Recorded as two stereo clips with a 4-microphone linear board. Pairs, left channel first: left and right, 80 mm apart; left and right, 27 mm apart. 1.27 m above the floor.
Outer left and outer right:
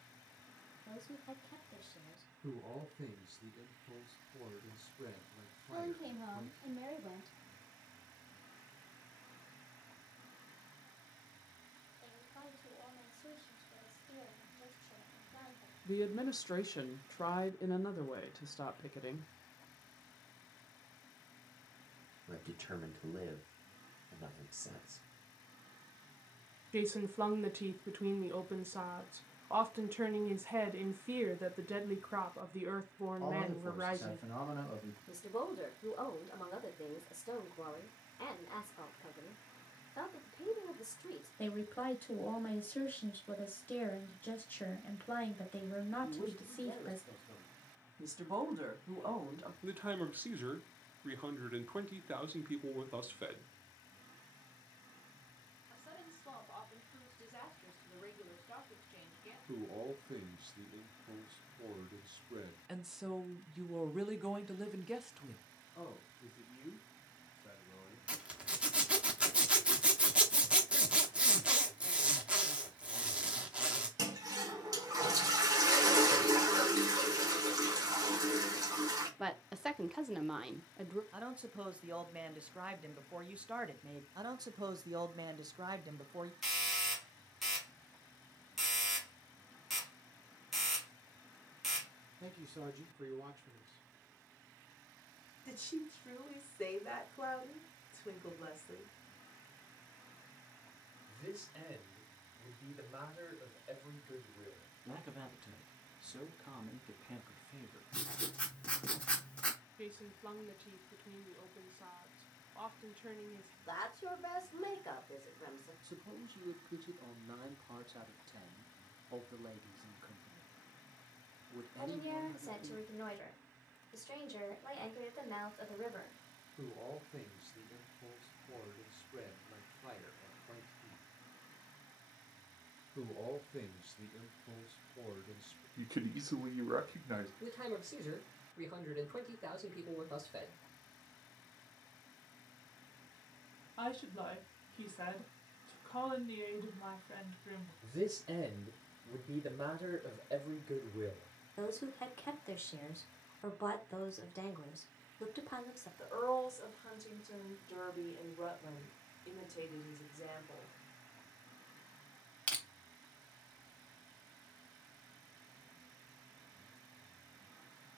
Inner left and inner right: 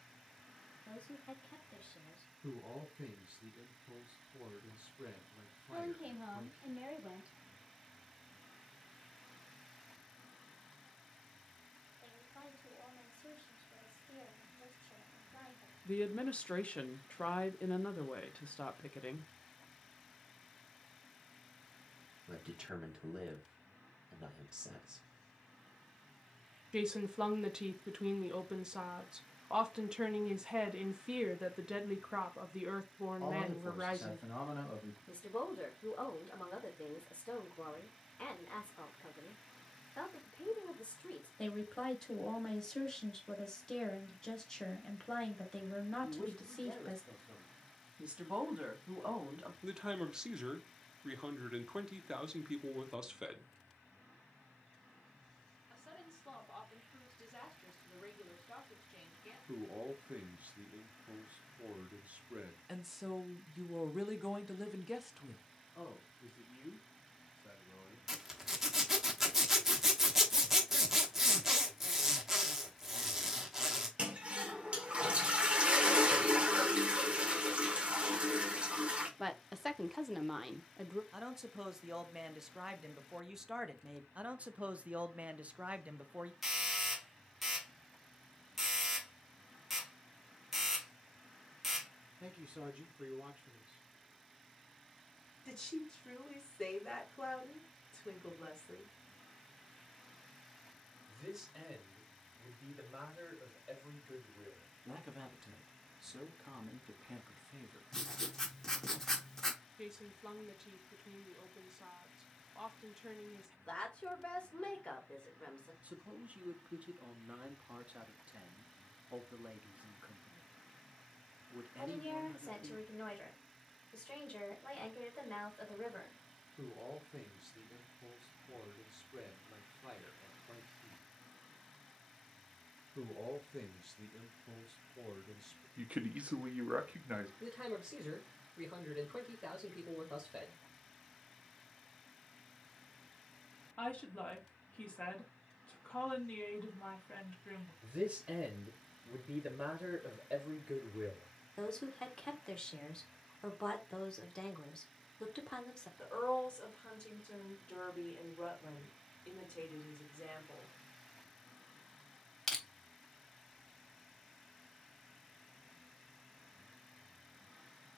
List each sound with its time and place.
0.9 s a woman speaking: 55° left (ahead or behind), 1.2 m
2.4 s a man speaking: 60° right (ahead or behind), 1.4 m
5.7 s a woman speaking: 50° right (ahead or behind), 1.2 m
12.0 s a woman speaking: 50° left (ahead or behind), 2.5 m
15.8 s a woman speaking: 50° left (ahead or behind), 0.5 m
22.3 s a man speaking: 30° right (ahead or behind), 1.5 m
26.7 s a woman speaking: 30° right (ahead or behind), 0.5 m
33.2 s a man speaking: 30° left (ahead or behind), 2 m
35.1 s a woman speaking: 50° left (ahead or behind), 1.4 m
41.4 s a woman speaking: 25° left (ahead or behind), 1.3 m
46.0 s a man speaking: 60° left (ahead or behind), 1.5 m
48.0 s a woman speaking: 45° right (ahead or behind), 1.1 m
49.6 s a man speaking: 25° right (ahead or behind), 0.7 m
55.7 s a woman speaking: 20° left (ahead or behind), 1.9 m
59.5 s a man speaking: 70° right (ahead or behind), 0.8 m
62.7 s a woman speaking: 5° right (ahead or behind), 0.6 m
65.8 s a man speaking: 30° left (ahead or behind), 1.4 m
68.1 s a zipper: 15° right (ahead or behind), 0.9 m
74.0 s a toilet flushing: 50° right (ahead or behind), 1.1 m
79.2 s a woman speaking: 5° right (ahead or behind), 0.5 m
81.1 s a man speaking: 15° right (ahead or behind), 0.6 m
84.2 s a man speaking: 55° right (ahead or behind), 0.5 m
86.4 s a doorbell: 5° right (ahead or behind), 1.7 m
92.2 s a man speaking: 45° right (ahead or behind), 1.0 m
95.5 s a woman speaking: 25° left (ahead or behind), 1.9 m
101.1 s a man speaking: 10° right (ahead or behind), 2 m
104.8 s a man speaking: 15° right (ahead or behind), 1.2 m
107.9 s writing: 15° left (ahead or behind), 1.0 m
109.8 s a woman speaking: 15° right (ahead or behind), 0.9 m
113.7 s a woman speaking: 50° left (ahead or behind), 1.4 m
115.8 s a man speaking: 60° right (ahead or behind), 0.8 m
121.8 s a woman speaking: 45° left (ahead or behind), 2.5 m
126.6 s a man speaking: 15° right (ahead or behind), 1.5 m
132.9 s a man speaking: 10° left (ahead or behind), 1.0 m
135.8 s a man speaking: 55° right (ahead or behind), 0.8 m
137.4 s a man speaking: 30° right (ahead or behind), 1.4 m
143.8 s a woman speaking: 70° left (ahead or behind), 1.3 m
147.8 s a man speaking: 50° right (ahead or behind), 1.2 m
151.6 s a woman speaking: 30° left (ahead or behind), 1.1 m
156.0 s a woman speaking: 45° left (ahead or behind), 2 m
162.5 s crushing: 20° left (ahead or behind), 0.9 m